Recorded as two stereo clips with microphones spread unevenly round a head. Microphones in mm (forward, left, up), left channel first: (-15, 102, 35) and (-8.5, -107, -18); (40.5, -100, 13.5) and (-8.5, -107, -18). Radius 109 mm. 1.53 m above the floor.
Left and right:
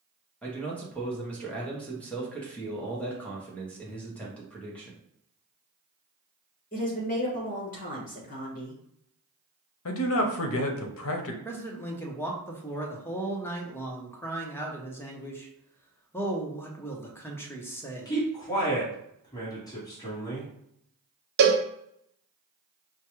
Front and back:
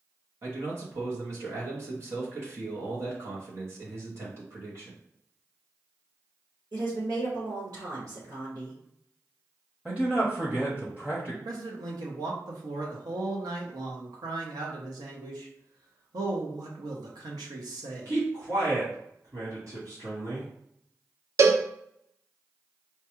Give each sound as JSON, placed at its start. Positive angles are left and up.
{"t": 0.4, "sound": "a man speaking", "azimuth_deg": 180, "distance_m": 0.8}
{"t": 6.7, "sound": "a woman speaking", "azimuth_deg": 140, "distance_m": 1.4}
{"t": 9.8, "sound": "a man speaking", "azimuth_deg": 95, "distance_m": 0.7}
{"t": 11.4, "sound": "a man speaking", "azimuth_deg": 165, "distance_m": 0.8}
{"t": 18.1, "sound": "a man speaking", "azimuth_deg": 165, "distance_m": 1.3}
{"t": 21.4, "sound": "a cowbell", "azimuth_deg": -130, "distance_m": 0.6}